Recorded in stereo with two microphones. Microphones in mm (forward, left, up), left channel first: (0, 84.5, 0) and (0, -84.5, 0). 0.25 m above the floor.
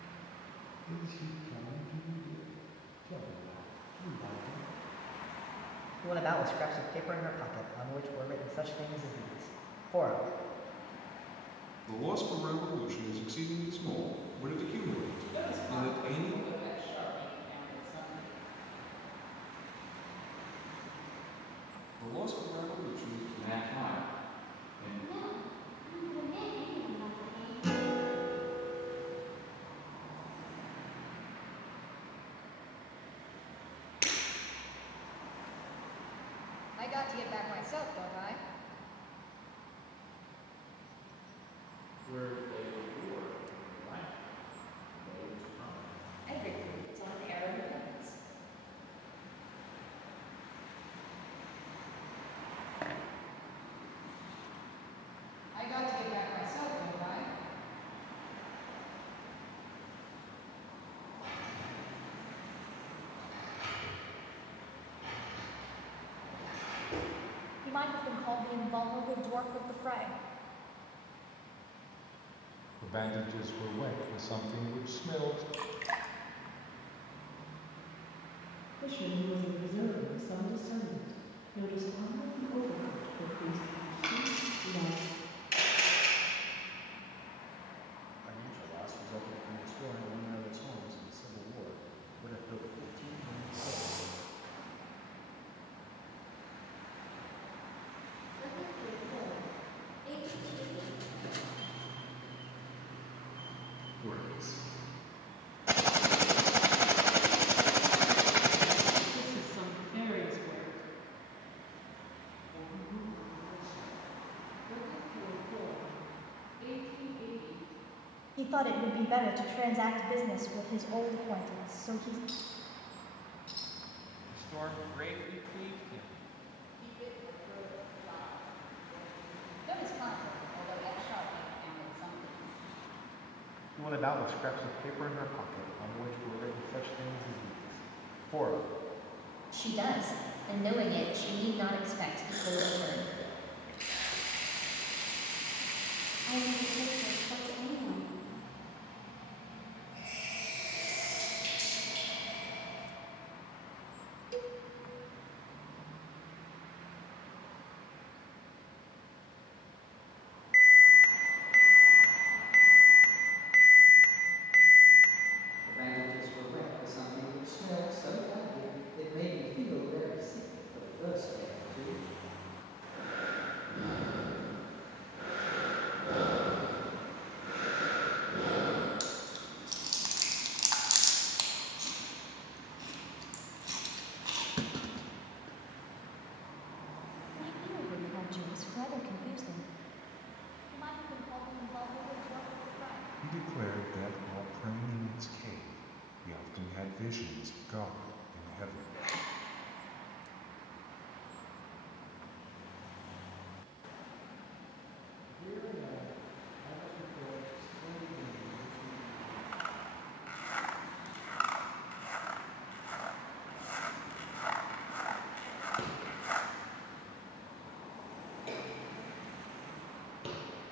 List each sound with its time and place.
0.9 s a man speaking: 55° left (ahead or behind), 2.5 m
6.0 s a man speaking: centre (ahead or behind), 1.0 m
11.9 s a man speaking: centre (ahead or behind), 2 m
15.3 s a woman speaking: 40° left (ahead or behind), 3.5 m
22.0 s a man speaking: 35° right (ahead or behind), 1.4 m
23.3 s a man speaking: 40° left (ahead or behind), 3.5 m
25.0 s a woman speaking: 10° right (ahead or behind), 1.8 m
27.6 s a guitar: centre (ahead or behind), 1.4 m
34.0 s breaking glass: 65° left (ahead or behind), 2.5 m
36.8 s a woman speaking: 5° left (ahead or behind), 0.9 m
42.1 s a man speaking: 5° right (ahead or behind), 2.5 m
46.3 s a woman speaking: 55° left (ahead or behind), 2 m
52.8 s a dropped coin: 10° left (ahead or behind), 0.5 m
55.5 s a woman speaking: 25° left (ahead or behind), 2 m
61.2 s a drawer: 40° right (ahead or behind), 3 m
67.7 s a woman speaking: 15° right (ahead or behind), 1.0 m
72.8 s a man speaking: 25° left (ahead or behind), 1.2 m
75.5 s dripping: 15° right (ahead or behind), 0.6 m
78.8 s a woman speaking: 50° left (ahead or behind), 4 m
84.0 s a dropped coin: 5° right (ahead or behind), 2.0 m
85.5 s a camera shutter: 60° left (ahead or behind), 3 m
88.3 s a man speaking: 20° right (ahead or behind), 1.0 m
93.5 s a hiss: 55° right (ahead or behind), 2 m
98.4 s a woman speaking: 5° left (ahead or behind), 3.5 m
100.2 s a squeak: 70° right (ahead or behind), 0.7 m
104.0 s a man speaking: 20° right (ahead or behind), 2.5 m
105.7 s typing on a keyboard: 15° right (ahead or behind), 0.6 m
109.1 s a woman speaking: 45° right (ahead or behind), 1.5 m
112.5 s a woman speaking: 50° left (ahead or behind), 1.5 m
114.7 s a woman speaking: 60° right (ahead or behind), 4 m
118.4 s a woman speaking: 20° right (ahead or behind), 1.0 m
122.3 s a clink: 10° left (ahead or behind), 1.5 m
124.3 s a man speaking: 10° right (ahead or behind), 1.1 m
126.8 s a woman speaking: 35° right (ahead or behind), 3 m
129.7 s a woman speaking: 25° right (ahead or behind), 1.4 m
133.8 s a man speaking: 10° left (ahead or behind), 1.1 m
139.5 s a woman speaking: 20° right (ahead or behind), 1.6 m
142.3 s a gasp: 75° left (ahead or behind), 1.3 m
143.8 s frying: 55° right (ahead or behind), 1.2 m
146.3 s a woman speaking: 10° left (ahead or behind), 1.8 m
148.2 s a running tap: 35° left (ahead or behind), 4 m
154.3 s a cowbell: 50° right (ahead or behind), 0.6 m
160.5 s an alarm: centre (ahead or behind), 1.0 m
165.7 s a man speaking: 25° right (ahead or behind), 4 m
172.6 s breathing: 75° right (ahead or behind), 4.5 m
179.0 s chewing: 25° right (ahead or behind), 1.1 m
184.6 s a clunk: 25° right (ahead or behind), 0.6 m
187.4 s a woman speaking: 5° right (ahead or behind), 1.1 m
190.7 s a woman speaking: 5° right (ahead or behind), 1.1 m
193.2 s a man speaking: 20° right (ahead or behind), 0.9 m
198.9 s a zipper: 20° left (ahead or behind), 1.2 m
205.3 s a man speaking: 30° right (ahead or behind), 1.6 m
209.5 s a zipper: 10° left (ahead or behind), 0.6 m
215.8 s a rattle: 35° right (ahead or behind), 3 m